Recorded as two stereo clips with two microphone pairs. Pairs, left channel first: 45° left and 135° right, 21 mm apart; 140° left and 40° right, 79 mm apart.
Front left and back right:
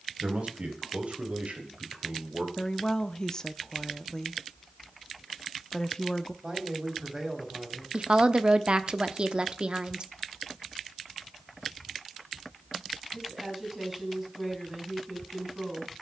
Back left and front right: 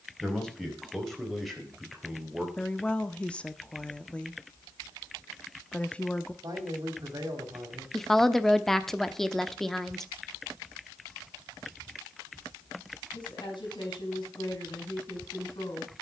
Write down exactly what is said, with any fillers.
There must be a close relation between work. Very well, he said quietly. But if you are go- Finally, we prevailed upon him. He followed the road back to what he had left behind. His agitation was greater than he could control.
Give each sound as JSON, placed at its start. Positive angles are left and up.
{"t": 0.2, "sound": "a man speaking", "azimuth_deg": -135, "distance_m": 4.0}
{"t": 2.6, "sound": "a woman speaking", "azimuth_deg": 70, "distance_m": 0.7}
{"t": 6.4, "sound": "a man speaking", "azimuth_deg": -80, "distance_m": 3.0}
{"t": 7.9, "sound": "a woman speaking", "azimuth_deg": -135, "distance_m": 0.8}
{"t": 13.1, "sound": "a woman speaking", "azimuth_deg": 150, "distance_m": 5.5}